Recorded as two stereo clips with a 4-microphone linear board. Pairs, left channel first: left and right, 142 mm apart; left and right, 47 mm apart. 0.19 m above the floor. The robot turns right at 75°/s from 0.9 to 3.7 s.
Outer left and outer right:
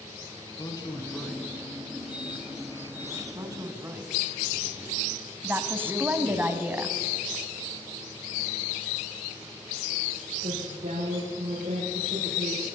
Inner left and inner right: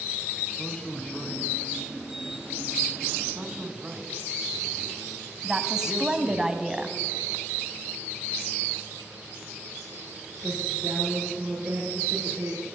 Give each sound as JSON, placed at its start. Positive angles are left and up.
{"t": 0.6, "sound": "a man speaking", "azimuth_deg": 140, "distance_m": 3.0}
{"t": 3.4, "sound": "a man speaking", "side_deg": -30, "distance_m": 1.5}
{"t": 5.4, "sound": "a woman speaking", "side_deg": -15, "distance_m": 1.2}
{"t": 10.4, "sound": "a woman speaking", "side_deg": -70, "distance_m": 5.5}